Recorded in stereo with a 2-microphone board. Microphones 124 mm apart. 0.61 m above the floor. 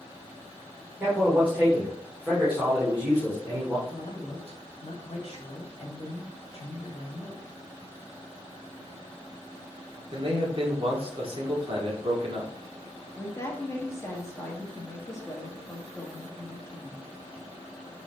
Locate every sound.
1.0 s a man speaking: 15° right (ahead or behind), 1.6 m
3.9 s a man speaking: 50° left (ahead or behind), 1.3 m
10.1 s a man speaking: 45° right (ahead or behind), 1.3 m
13.2 s a woman speaking: 20° left (ahead or behind), 1.0 m